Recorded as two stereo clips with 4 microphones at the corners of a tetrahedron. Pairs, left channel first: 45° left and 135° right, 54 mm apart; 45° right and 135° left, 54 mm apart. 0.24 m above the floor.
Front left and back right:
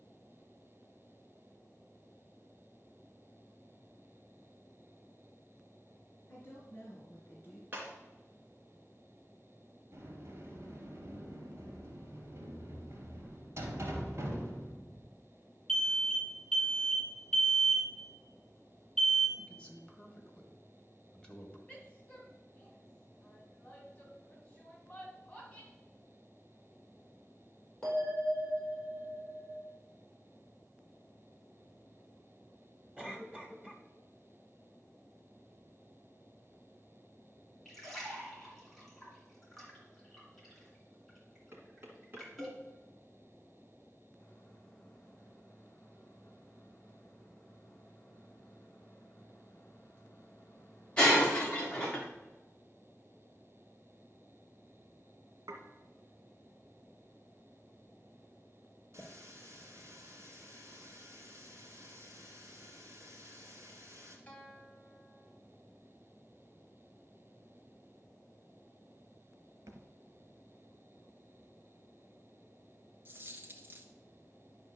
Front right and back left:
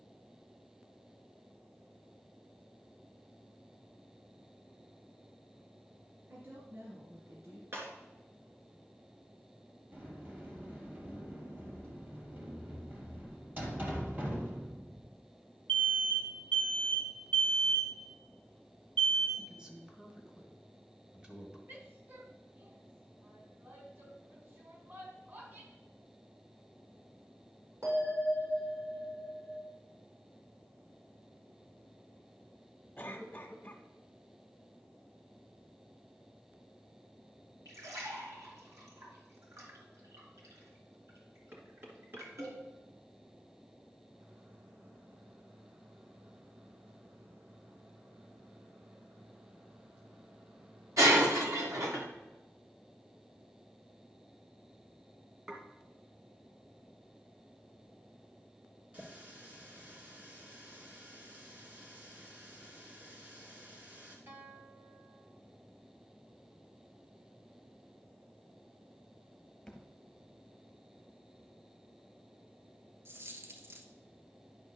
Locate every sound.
6.3 s a woman speaking: 95° left, 3 m
7.7 s breaking glass: 175° left, 1.8 m
9.9 s a sliding door: 170° right, 2.5 m
15.7 s an alarm: 30° right, 1.8 m
19.4 s a man speaking: 85° left, 1.5 m
21.7 s a woman speaking: 105° left, 2 m
27.8 s a bell: 120° left, 4.5 m
33.0 s a cough: 80° right, 1.4 m
37.6 s a splash: 130° left, 2.5 m
41.5 s knocking: straight behind, 2.0 m
44.2 s a microwave: 110° left, 2 m
51.0 s breaking glass: 115° left, 1.8 m
55.5 s dishes clattering: 140° right, 2 m
58.9 s a running tap: 165° right, 2.0 m
64.3 s a guitar: 105° left, 1.2 m
69.7 s a thud: 130° right, 1.3 m
73.0 s a dropped coin: 175° left, 1.2 m